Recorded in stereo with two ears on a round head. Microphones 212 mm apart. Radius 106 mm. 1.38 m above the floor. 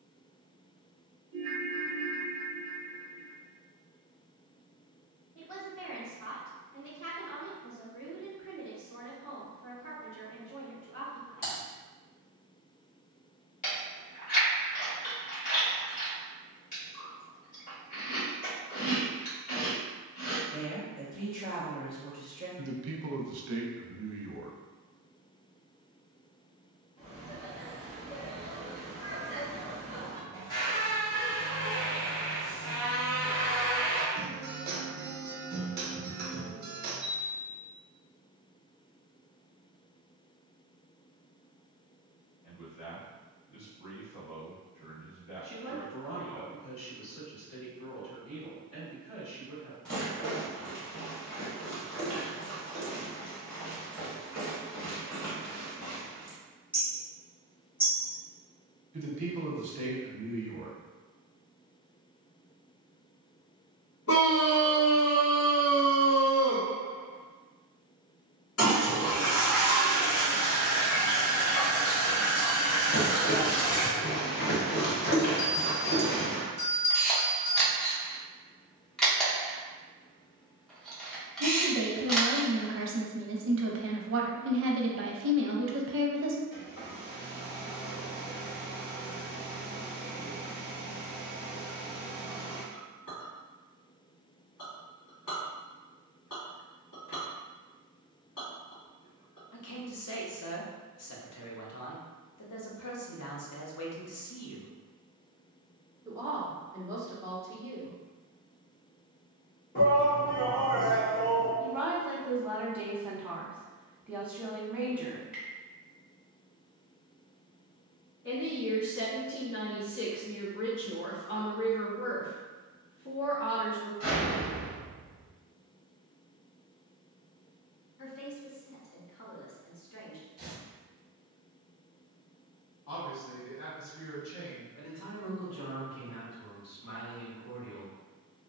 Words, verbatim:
It was a barren spot, and the cabin on it was a rude and primitive sort of home for a carpenter and joiner to occupy. There, the three travelers were to strip to the people of the state of New York. And with that, this brave fellow turned his back She liked toward Veronica Veronica. because she was such a steady girl at her needle, and because she would have To the people of the state of New York. Mister Bay put a large meal Carson's meanest into a pan of water, inhabited by a female which was paired with a I came to say, sir, the secretary went on, that there's a person downstairs waiting to see you. To all, and most of all to you. Crawl up through your heart, asshole! He rides like those latter-day centaurs. The Australian Ranger. In the year seventeen ninety-six, near Bridgnorth, on the River Wherfe, four otters were... Her face was set and colorless and strange. Obviously, the atmosphere changed. An entire Uncle John came out to him, smiling and cordial.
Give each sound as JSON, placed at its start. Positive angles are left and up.
{"t": 1.3, "sound": "a ringtone", "side_deg": -55, "distance_m": 0.6}
{"t": 5.3, "sound": "a woman speaking", "side_deg": 30, "distance_m": 1.7}
{"t": 11.4, "sound": "typing on a keyboard", "side_deg": 35, "distance_m": 1.4}
{"t": 13.6, "sound": "chewing", "side_deg": 35, "distance_m": 1.5}
{"t": 20.5, "sound": "a woman speaking", "side_deg": 70, "distance_m": 1.5}
{"t": 22.6, "sound": "a man speaking", "side_deg": -60, "distance_m": 0.5}
{"t": 27.0, "sound": "laughter", "side_deg": 30, "distance_m": 0.9}
{"t": 30.3, "sound": "a squeak", "side_deg": 15, "distance_m": 0.9}
{"t": 34.1, "sound": "a guitar", "side_deg": -40, "distance_m": 0.6}
{"t": 37.0, "sound": "a chime", "side_deg": 70, "distance_m": 1.5}
{"t": 42.4, "sound": "a man speaking", "side_deg": 70, "distance_m": 1.7}
{"t": 45.4, "sound": "a woman speaking", "side_deg": 70, "distance_m": 1.9}
{"t": 49.9, "sound": "a rattle", "side_deg": 0, "distance_m": 1.1}
{"t": 56.7, "sound": "hammering", "side_deg": 5, "distance_m": 1.0}
{"t": 58.9, "sound": "a man speaking", "side_deg": -30, "distance_m": 0.8}
{"t": 64.1, "sound": "a scream", "side_deg": 65, "distance_m": 1.3}
{"t": 68.6, "sound": "a toilet flushing", "side_deg": 65, "distance_m": 1.8}
{"t": 72.9, "sound": "a rattle", "side_deg": 45, "distance_m": 0.8}
{"t": 75.4, "sound": "a bell", "side_deg": 65, "distance_m": 1.9}
{"t": 76.9, "sound": "a camera shutter", "side_deg": 5, "distance_m": 0.6}
{"t": 81.4, "sound": "a woman speaking", "side_deg": -55, "distance_m": 0.5}
{"t": 86.5, "sound": "a hair dryer", "side_deg": 45, "distance_m": 0.8}
{"t": 92.7, "sound": "a clink", "side_deg": 65, "distance_m": 1.8}
{"t": 99.5, "sound": "a man speaking", "side_deg": 70, "distance_m": 0.6}
{"t": 106.0, "sound": "a woman speaking", "side_deg": -15, "distance_m": 0.7}
{"t": 109.8, "sound": "a shout", "side_deg": 35, "distance_m": 1.3}
{"t": 111.6, "sound": "a woman speaking", "side_deg": -5, "distance_m": 0.7}
{"t": 115.3, "sound": "tapping", "side_deg": -5, "distance_m": 0.7}
{"t": 118.2, "sound": "a woman speaking", "side_deg": 50, "distance_m": 1.3}
{"t": 124.0, "sound": "an explosion", "side_deg": 55, "distance_m": 1.1}
{"t": 128.0, "sound": "a woman speaking", "side_deg": 60, "distance_m": 0.7}
{"t": 130.4, "sound": "tearing paper", "side_deg": -35, "distance_m": 1.3}
{"t": 132.9, "sound": "a man speaking", "side_deg": 65, "distance_m": 0.9}
{"t": 134.8, "sound": "a man speaking", "side_deg": 75, "distance_m": 1.0}